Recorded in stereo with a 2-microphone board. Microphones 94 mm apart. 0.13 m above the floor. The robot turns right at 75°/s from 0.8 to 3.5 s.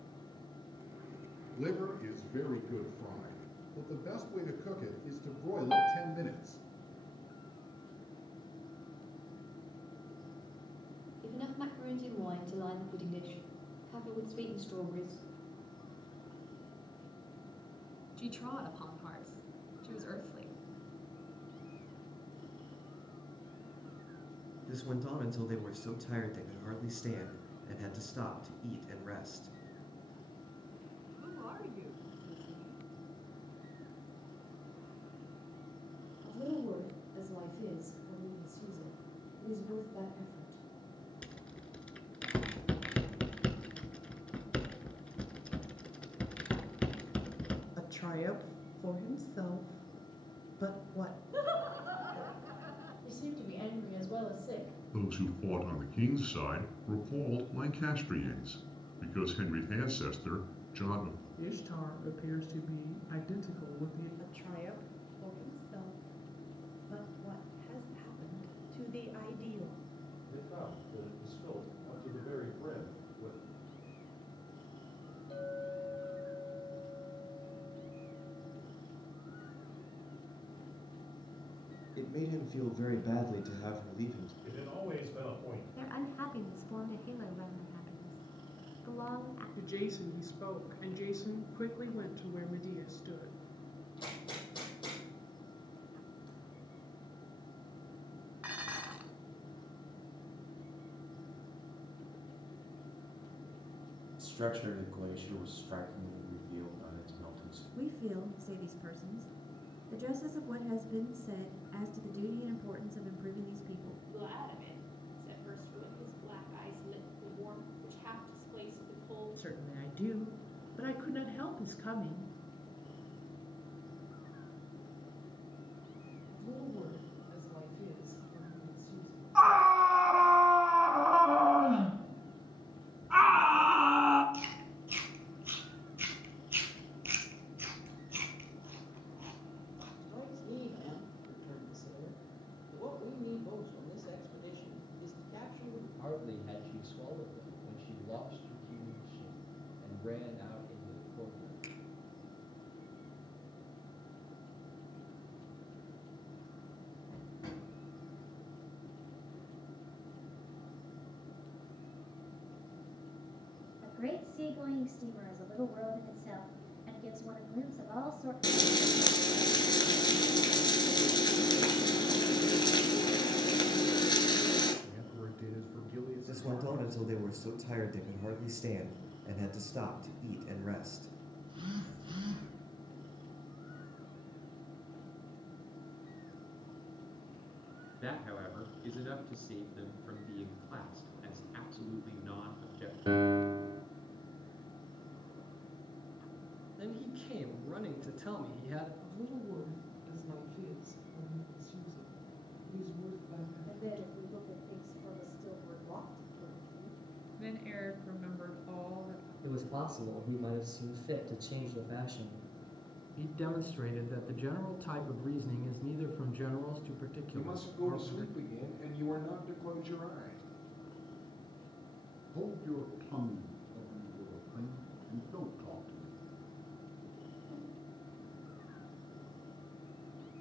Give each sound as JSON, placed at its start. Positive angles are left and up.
{"t": 1.6, "sound": "a man speaking", "azimuth_deg": -10, "distance_m": 2.5}
{"t": 5.7, "sound": "a piano", "side_deg": 0, "distance_m": 1.0}
{"t": 11.2, "sound": "a woman speaking", "side_deg": 15, "distance_m": 3.5}
{"t": 18.2, "sound": "a woman speaking", "side_deg": 10, "distance_m": 1.1}
{"t": 24.7, "sound": "a man speaking", "side_deg": 0, "distance_m": 1.9}
{"t": 31.2, "sound": "a woman speaking", "side_deg": -20, "distance_m": 1.1}
{"t": 36.2, "sound": "a woman speaking", "side_deg": 30, "distance_m": 4.0}
{"t": 41.2, "sound": "a rattle", "side_deg": 15, "distance_m": 0.8}
{"t": 47.8, "sound": "a woman speaking", "side_deg": 40, "distance_m": 1.6}
{"t": 51.3, "sound": "laughter", "side_deg": -30, "distance_m": 1.3}
{"t": 53.0, "sound": "a woman speaking", "side_deg": 55, "distance_m": 6.0}
{"t": 54.9, "sound": "a man speaking", "side_deg": 10, "distance_m": 1.3}
{"t": 61.4, "sound": "a woman speaking", "side_deg": 35, "distance_m": 1.7}
{"t": 64.2, "sound": "a woman speaking", "side_deg": 15, "distance_m": 3.0}
{"t": 70.2, "sound": "a man speaking", "side_deg": 55, "distance_m": 5.0}
{"t": 75.3, "sound": "a clink", "side_deg": 75, "distance_m": 3.5}
{"t": 82.0, "sound": "a man speaking", "side_deg": 45, "distance_m": 1.8}
{"t": 84.4, "sound": "a man speaking", "side_deg": -10, "distance_m": 5.0}
{"t": 85.8, "sound": "a woman speaking", "side_deg": 25, "distance_m": 1.4}
{"t": 89.6, "sound": "a woman speaking", "side_deg": 35, "distance_m": 1.6}
{"t": 94.0, "sound": "a gunshot", "side_deg": 55, "distance_m": 5.0}
{"t": 98.4, "sound": "dishes clattering", "side_deg": -15, "distance_m": 1.0}
{"t": 104.2, "sound": "a man speaking", "side_deg": -70, "distance_m": 3.0}
{"t": 107.7, "sound": "a woman speaking", "side_deg": -30, "distance_m": 1.4}
{"t": 114.1, "sound": "a woman speaking", "side_deg": -20, "distance_m": 4.0}
{"t": 119.4, "sound": "a woman speaking", "side_deg": 20, "distance_m": 1.7}
{"t": 126.3, "sound": "a woman speaking", "side_deg": 20, "distance_m": 6.0}
{"t": 129.3, "sound": "a scream", "side_deg": -10, "distance_m": 1.0}
{"t": 134.3, "sound": "chewing", "side_deg": -25, "distance_m": 1.9}
{"t": 140.0, "sound": "a woman speaking", "side_deg": 45, "distance_m": 3.5}
{"t": 146.0, "sound": "a man speaking", "side_deg": 20, "distance_m": 2.5}
{"t": 151.6, "sound": "a finger snap", "side_deg": -35, "distance_m": 2.5}
{"t": 157.1, "sound": "a drawer", "side_deg": 45, "distance_m": 6.5}
{"t": 163.8, "sound": "a woman speaking", "side_deg": 0, "distance_m": 2.5}
{"t": 168.4, "sound": "frying", "side_deg": 55, "distance_m": 1.3}
{"t": 174.8, "sound": "a man speaking", "side_deg": -25, "distance_m": 2.5}
{"t": 176.3, "sound": "a man speaking", "side_deg": -35, "distance_m": 2.0}
{"t": 181.4, "sound": "a phone buzzing", "side_deg": -60, "distance_m": 3.5}
{"t": 188.0, "sound": "a man speaking", "side_deg": 10, "distance_m": 1.7}
{"t": 193.1, "sound": "a piano", "side_deg": -55, "distance_m": 0.6}
{"t": 196.8, "sound": "a man speaking", "side_deg": -10, "distance_m": 2.0}
{"t": 199.0, "sound": "a woman speaking", "side_deg": -10, "distance_m": 4.0}
{"t": 203.7, "sound": "a woman speaking", "side_deg": 35, "distance_m": 4.0}
{"t": 207.4, "sound": "a woman speaking", "side_deg": 0, "distance_m": 1.9}
{"t": 209.4, "sound": "a man speaking", "side_deg": -50, "distance_m": 2.5}
{"t": 213.2, "sound": "a man speaking", "side_deg": 20, "distance_m": 1.4}
{"t": 217.3, "sound": "a man speaking", "side_deg": 60, "distance_m": 3.0}
{"t": 222.3, "sound": "a man speaking", "side_deg": -25, "distance_m": 1.8}
{"t": 227.4, "sound": "a whoosh", "side_deg": -5, "distance_m": 4.5}